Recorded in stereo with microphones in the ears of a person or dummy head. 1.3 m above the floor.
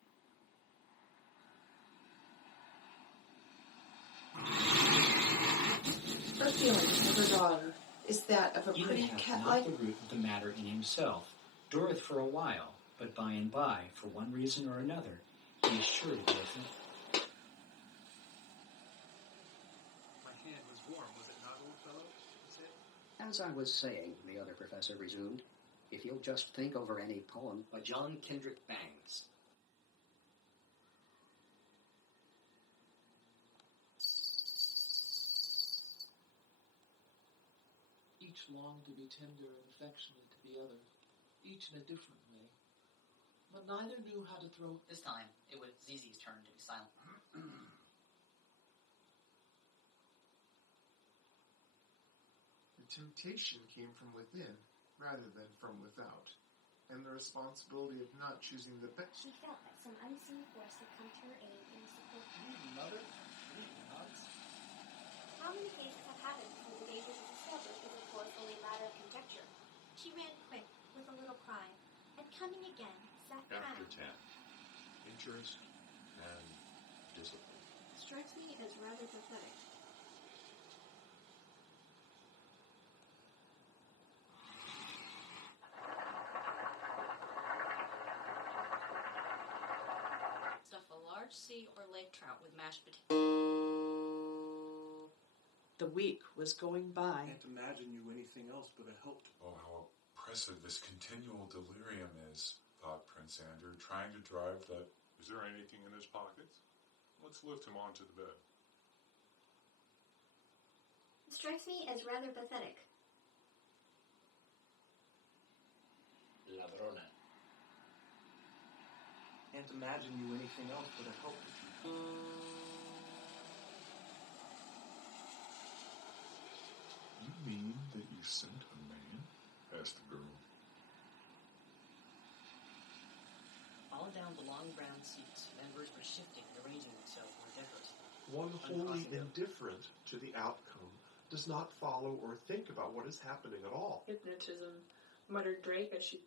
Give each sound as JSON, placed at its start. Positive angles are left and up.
{"t": 4.3, "sound": "breathing", "side_deg": -55, "distance_m": 0.8}
{"t": 6.4, "sound": "a woman speaking", "side_deg": 40, "distance_m": 1.3}
{"t": 8.7, "sound": "a man speaking", "side_deg": 5, "distance_m": 1.6}
{"t": 15.6, "sound": "a gunshot", "side_deg": 40, "distance_m": 0.9}
{"t": 20.2, "sound": "a man speaking", "side_deg": 65, "distance_m": 1.1}
{"t": 23.2, "sound": "a man speaking", "side_deg": 20, "distance_m": 0.9}
{"t": 27.7, "sound": "a man speaking", "side_deg": -45, "distance_m": 1.0}
{"t": 34.0, "sound": "a bell", "side_deg": -55, "distance_m": 1.4}
{"t": 38.2, "sound": "a woman speaking", "side_deg": -60, "distance_m": 1.1}
{"t": 44.9, "sound": "a man speaking", "side_deg": 5, "distance_m": 1.6}
{"t": 47.0, "sound": "throat clearing", "side_deg": -80, "distance_m": 0.8}
{"t": 52.8, "sound": "a man speaking", "side_deg": -80, "distance_m": 0.9}
{"t": 59.1, "sound": "a woman speaking", "side_deg": -20, "distance_m": 0.7}
{"t": 62.4, "sound": "a man speaking", "side_deg": -10, "distance_m": 1.5}
{"t": 65.4, "sound": "a woman speaking", "side_deg": 10, "distance_m": 1.4}
{"t": 70.0, "sound": "a woman speaking", "side_deg": -5, "distance_m": 0.8}
{"t": 73.5, "sound": "a man speaking", "side_deg": 45, "distance_m": 1.3}
{"t": 77.9, "sound": "a woman speaking", "side_deg": -60, "distance_m": 0.7}
{"t": 84.3, "sound": "breathing", "side_deg": 5, "distance_m": 1.7}
{"t": 85.6, "sound": "boiling", "side_deg": 0, "distance_m": 1.2}
{"t": 90.7, "sound": "a woman speaking", "side_deg": 0, "distance_m": 1.0}
{"t": 93.1, "sound": "a guitar", "side_deg": 55, "distance_m": 0.8}
{"t": 95.8, "sound": "a woman speaking", "side_deg": 50, "distance_m": 0.7}
{"t": 97.2, "sound": "a man speaking", "side_deg": -40, "distance_m": 0.6}
{"t": 99.4, "sound": "a man speaking", "side_deg": 0, "distance_m": 1.5}
{"t": 105.2, "sound": "a man speaking", "side_deg": 70, "distance_m": 0.9}
{"t": 111.3, "sound": "a woman speaking", "side_deg": 10, "distance_m": 1.7}
{"t": 116.5, "sound": "a man speaking", "side_deg": -50, "distance_m": 1.2}
{"t": 119.5, "sound": "a man speaking", "side_deg": -20, "distance_m": 0.6}
{"t": 121.8, "sound": "a guitar", "side_deg": -30, "distance_m": 1.2}
{"t": 127.2, "sound": "a man speaking", "side_deg": -25, "distance_m": 0.7}
{"t": 133.9, "sound": "a man speaking", "side_deg": 80, "distance_m": 0.8}
{"t": 138.3, "sound": "a man speaking", "side_deg": -20, "distance_m": 1.2}
{"t": 144.1, "sound": "a woman speaking", "side_deg": -40, "distance_m": 0.8}